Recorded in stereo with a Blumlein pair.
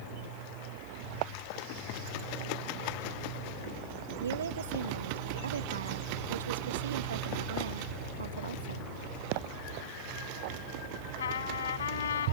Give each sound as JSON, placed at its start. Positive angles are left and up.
{"t": 4.2, "sound": "a woman speaking", "azimuth_deg": -65}
{"t": 11.2, "sound": "a trumpet", "azimuth_deg": 65}